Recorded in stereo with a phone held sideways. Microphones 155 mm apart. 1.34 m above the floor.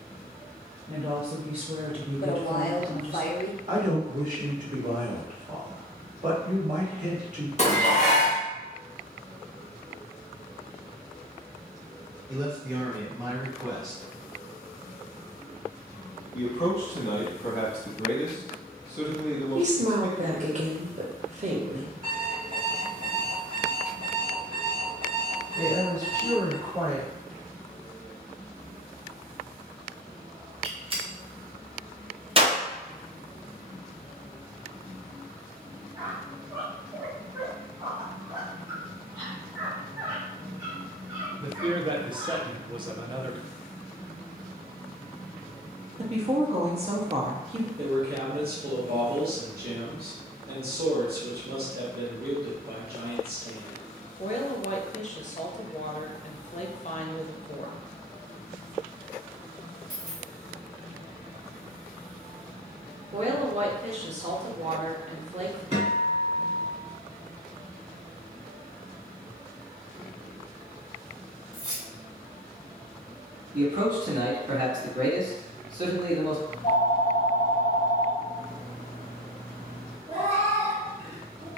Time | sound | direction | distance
0.9 | a woman speaking | 35° right (ahead or behind) | 0.6 m
2.2 | a woman speaking | 65° left (ahead or behind) | 0.7 m
3.7 | a man speaking | 50° right (ahead or behind) | 1.4 m
7.6 | dishes clattering | 45° left (ahead or behind) | 0.7 m
12.3 | a man speaking | 20° right (ahead or behind) | 1.2 m
16.3 | a man speaking | 75° left (ahead or behind) | 1.1 m
19.6 | a woman speaking | 50° right (ahead or behind) | 0.7 m
22.0 | an alarm clock | 55° right (ahead or behind) | 1.5 m
25.6 | a woman speaking | 20° right (ahead or behind) | 1.1 m
30.6 | a gunshot | 35° right (ahead or behind) | 0.7 m
36.0 | a squeak | 30° right (ahead or behind) | 0.9 m
41.4 | a man speaking | 30° right (ahead or behind) | 0.5 m
46.0 | a woman speaking | 40° right (ahead or behind) | 0.6 m
47.8 | a man speaking | 70° right (ahead or behind) | 0.9 m
54.2 | a woman speaking | 45° left (ahead or behind) | 0.6 m
59.9 | a dropped coin | 60° right (ahead or behind) | 1.2 m
63.1 | a woman speaking | 45° right (ahead or behind) | 0.6 m
65.7 | a guitar | 40° right (ahead or behind) | 1.9 m
71.5 | keys jangling | 45° right (ahead or behind) | 1.6 m
73.5 | a man speaking | 50° right (ahead or behind) | 1.8 m
76.5 | a phone ringing | 65° left (ahead or behind) | 0.9 m
80.1 | a cat meowing | 40° right (ahead or behind) | 0.9 m